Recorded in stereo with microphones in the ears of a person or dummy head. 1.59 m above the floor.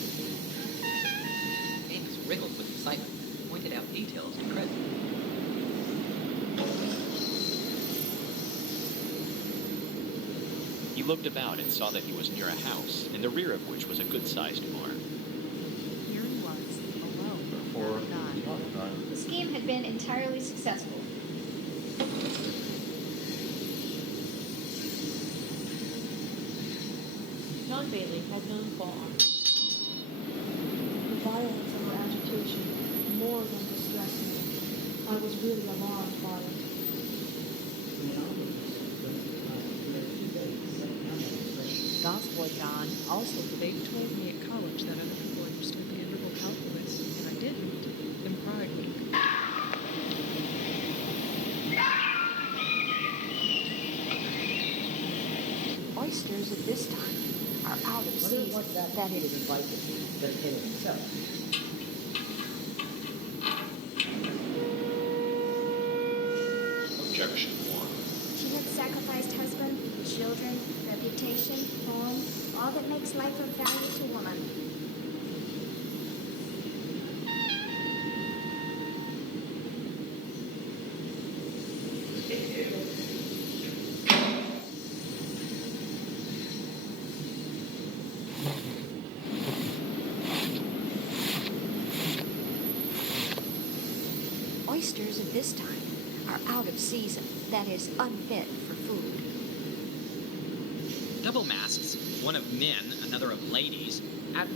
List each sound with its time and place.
0.6 s a trumpet: 45° right (ahead or behind), 1.3 m
1.9 s a man speaking: 60° right (ahead or behind), 2 m
6.5 s a drawer: 75° right (ahead or behind), 8.5 m
11.0 s a man speaking: 35° right (ahead or behind), 0.8 m
16.1 s a woman speaking: 60° left (ahead or behind), 0.5 m
17.5 s a man speaking: 10° right (ahead or behind), 6.5 m
19.1 s a woman speaking: 35° right (ahead or behind), 2.5 m
22.0 s a drawer: 55° right (ahead or behind), 1.7 m
27.7 s a woman speaking: 35° right (ahead or behind), 2 m
29.2 s a bell: 5° right (ahead or behind), 0.8 m
31.1 s a woman speaking: 25° right (ahead or behind), 2 m
38.0 s a man speaking: 65° right (ahead or behind), 6 m
42.0 s a woman speaking: 40° right (ahead or behind), 0.9 m
43.6 s a woman speaking: 60° left (ahead or behind), 0.8 m
49.1 s a scream: 40° left (ahead or behind), 1.3 m
56.0 s a woman speaking: 15° right (ahead or behind), 1.4 m
58.2 s a man speaking: 60° right (ahead or behind), 1.9 m
61.5 s scissors: 40° left (ahead or behind), 4.5 m
64.5 s a flute: 50° right (ahead or behind), 1.6 m
67.0 s a man speaking: 40° right (ahead or behind), 7.5 m
68.4 s a woman speaking: 60° left (ahead or behind), 3 m
73.7 s dishes clattering: 25° left (ahead or behind), 1.7 m
77.0 s a trumpet: 30° right (ahead or behind), 3 m
82.3 s a door slam: 50° right (ahead or behind), 9.5 m
88.3 s a whoosh: centre (ahead or behind), 0.5 m
94.7 s a woman speaking: 50° right (ahead or behind), 0.9 m
101.2 s a man speaking: 75° left (ahead or behind), 0.8 m